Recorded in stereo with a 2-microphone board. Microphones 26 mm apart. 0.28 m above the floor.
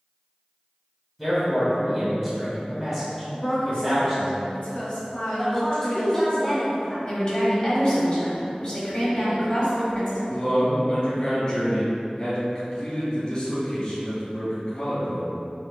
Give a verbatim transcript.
Therefore, Brienne was bringing the message and broke his Saracens. I suppose plowing But with the troops without trees, standing with them. they were dragged ever so much further, which they crammed down across little Princeton. The long underground journey had completed the dislocation of the broken collarbone.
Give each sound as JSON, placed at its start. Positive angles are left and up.
{"t": 1.2, "sound": "a man speaking", "side_deg": 0, "distance_m": 2.0}
{"t": 3.3, "sound": "a woman speaking", "side_deg": 50, "distance_m": 1.4}
{"t": 5.4, "sound": "a woman speaking", "side_deg": 15, "distance_m": 1.1}
{"t": 7.1, "sound": "a woman speaking", "side_deg": 40, "distance_m": 1.2}
{"t": 10.3, "sound": "a man speaking", "side_deg": 35, "distance_m": 1.9}